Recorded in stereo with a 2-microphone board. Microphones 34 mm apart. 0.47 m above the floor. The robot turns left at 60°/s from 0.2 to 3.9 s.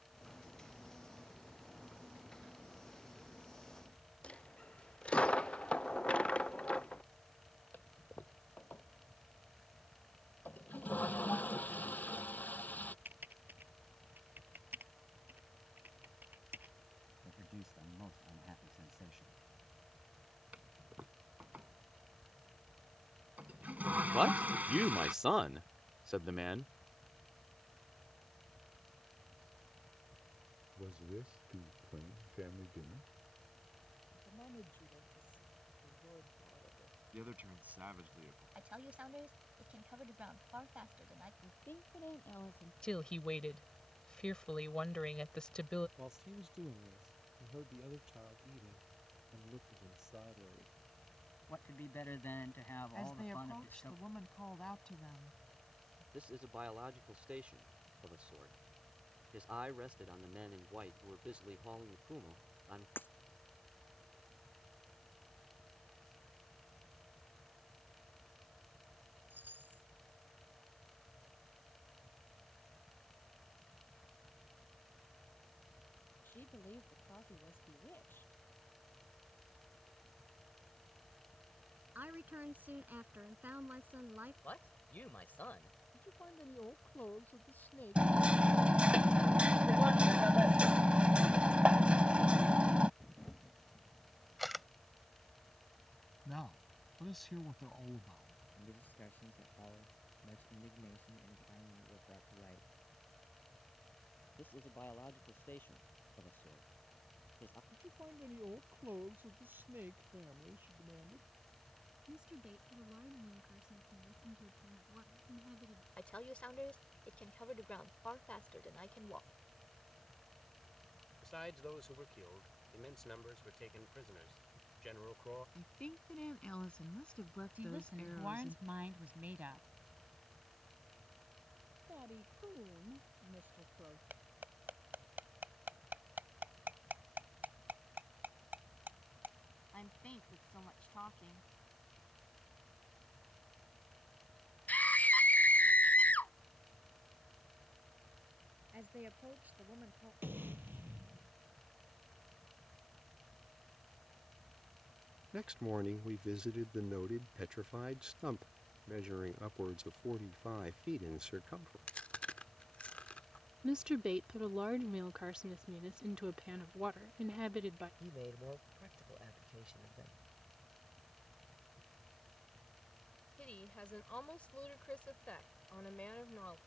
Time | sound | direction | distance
4.2 | a dropped coin | 35° left (ahead or behind) | ?
7.7 | a toilet flushing | 55° left (ahead or behind) | ?
13.1 | typing on a keyboard | 70° right (ahead or behind) | ?
17.2 | a man speaking | 10° right (ahead or behind) | ?
20.5 | a toilet flushing | 50° right (ahead or behind) | ?
24.1 | a man speaking | 15° right (ahead or behind) | ?
30.8 | a man speaking | 35° right (ahead or behind) | ?
34.1 | a woman speaking | 70° left (ahead or behind) | ?
37.1 | a man speaking | 55° right (ahead or behind) | ?
38.5 | a woman speaking | 40° right (ahead or behind) | ?
41.4 | a woman speaking | 75° left (ahead or behind) | ?
42.8 | a woman speaking | 25° left (ahead or behind) | ?
46.0 | a man speaking | 15° right (ahead or behind) | ?
51.5 | a man speaking | 75° left (ahead or behind) | ?
52.9 | a woman speaking | 20° left (ahead or behind) | ?
56.1 | a man speaking | 35° right (ahead or behind) | ?
63.0 | breaking glass | 75° left (ahead or behind) | ?
69.3 | a chime | 65° right (ahead or behind) | ?
76.2 | a woman speaking | 75° left (ahead or behind) | ?
82.0 | a woman speaking | 60° right (ahead or behind) | ?
84.4 | a man speaking | 60° left (ahead or behind) | ?
85.9 | a man speaking | 55° left (ahead or behind) | ?
88.0 | hammering | 35° right (ahead or behind) | ?
93.0 | a camera shutter | centre (ahead or behind) | ?
96.2 | a man speaking | 5° left (ahead or behind) | ?
98.6 | a man speaking | 55° left (ahead or behind) | ?
104.4 | a man speaking | 65° left (ahead or behind) | ?
107.7 | a man speaking | 75° right (ahead or behind) | ?
112.1 | a woman speaking | 25° right (ahead or behind) | ?
116.0 | a woman speaking | 35° left (ahead or behind) | ?
121.2 | a man speaking | 15° left (ahead or behind) | ?
125.5 | a woman speaking | 30° left (ahead or behind) | ?
127.5 | a woman speaking | 50° right (ahead or behind) | ?
131.9 | a woman speaking | 60° right (ahead or behind) | ?
134.1 | cutlery clinking | 70° right (ahead or behind) | ?
139.7 | a woman speaking | 35° left (ahead or behind) | ?
144.7 | a scream | 50° left (ahead or behind) | ?
148.7 | a woman speaking | 50° right (ahead or behind) | ?
150.2 | an explosion | 80° right | ?
155.3 | a man speaking | 20° right (ahead or behind) | ?
161.9 | chewing | 40° left (ahead or behind) | ?
163.6 | a woman speaking | 25° right (ahead or behind) | ?
168.0 | a man speaking | 20° right (ahead or behind) | ?
173.4 | a woman speaking | 40° left (ahead or behind) | ?